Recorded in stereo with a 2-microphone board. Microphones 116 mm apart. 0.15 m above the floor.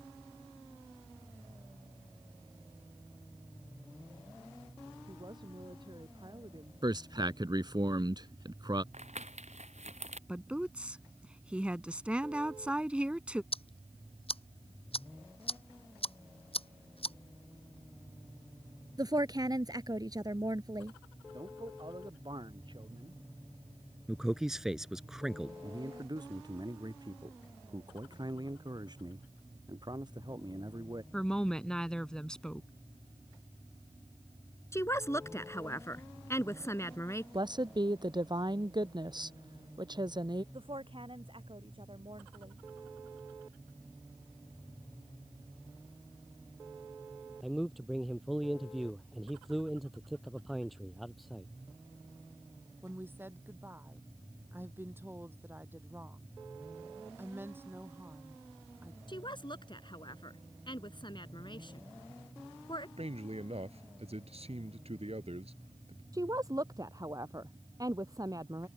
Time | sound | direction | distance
5.1 | a woman speaking | 40° right (ahead or behind) | ?
6.8 | a man speaking | 40° right (ahead or behind) | ?
8.9 | crumpling | 80° right | ?
10.3 | a woman speaking | 10° right (ahead or behind) | ?
13.5 | ticking | 55° left (ahead or behind) | ?
19.0 | a woman speaking | 35° right (ahead or behind) | ?
21.3 | a man speaking | 40° right (ahead or behind) | ?
24.1 | a man speaking | 5° right (ahead or behind) | ?
25.6 | a man speaking | 35° right (ahead or behind) | ?
31.1 | a woman speaking | 5° left (ahead or behind) | ?
34.7 | a woman speaking | 25° left (ahead or behind) | ?
37.3 | a woman speaking | 40° right (ahead or behind) | ?
40.5 | a woman speaking | 50° right (ahead or behind) | ?
47.4 | a man speaking | centre (ahead or behind) | ?
52.8 | a woman speaking | 20° right (ahead or behind) | ?
59.1 | a woman speaking | 45° left (ahead or behind) | ?
63.0 | a man speaking | 60° right (ahead or behind) | ?
66.1 | a woman speaking | 30° right (ahead or behind) | ?